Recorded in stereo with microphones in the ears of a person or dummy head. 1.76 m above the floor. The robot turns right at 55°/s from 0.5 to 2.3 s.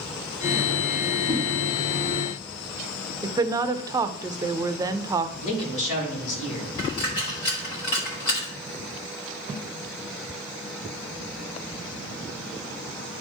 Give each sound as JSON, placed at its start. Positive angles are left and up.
{"t": 1.3, "sound": "a whoosh", "side_deg": 15, "distance_m": 2.0}
{"t": 3.2, "sound": "a woman speaking", "side_deg": -20, "distance_m": 0.5}
{"t": 5.4, "sound": "a man speaking", "side_deg": 45, "distance_m": 4.0}
{"t": 6.8, "sound": "a dropped coin", "side_deg": 20, "distance_m": 1.1}